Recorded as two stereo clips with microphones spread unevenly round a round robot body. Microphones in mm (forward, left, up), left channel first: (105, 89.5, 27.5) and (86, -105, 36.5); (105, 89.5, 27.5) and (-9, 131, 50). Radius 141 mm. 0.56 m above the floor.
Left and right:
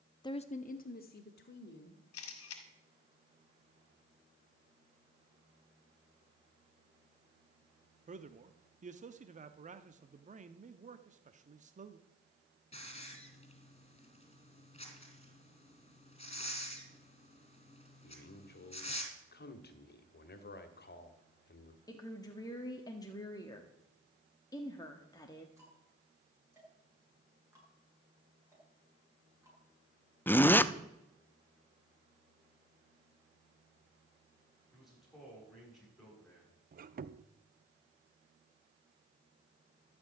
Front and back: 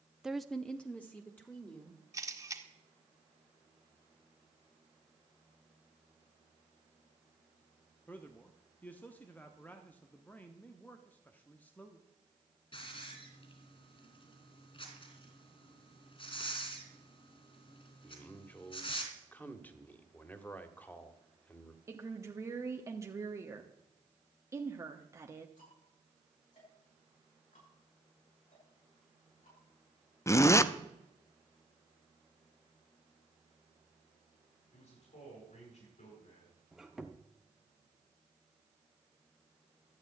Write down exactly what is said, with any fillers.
There has been intimacy between you. Furthermore, the associative apparatus of the brain may work especially slowly. Angels come to me whenever I call and re- It grew dreary and drearier. In her, that is. He was a tall, rangy-built man.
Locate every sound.
0.2 s a woman speaking: 55° left, 0.6 m; by 2.0 s 50° left, 2 m
2.1 s a camera shutter: 100° left, 1.7 m
8.1 s a man speaking: 75° right, 0.8 m
12.7 s a hiss: 25° left, 3.5 m
18.0 s a man speaking: 55° left, 1.9 m
21.9 s a woman speaking: 110° left, 1.3 m
25.6 s ticking: 20° right, 9 m
30.3 s a zipper: 15° left, 0.7 m
34.7 s a man speaking: 5° right, 8.5 m
36.7 s a squeak: 100° right, 0.5 m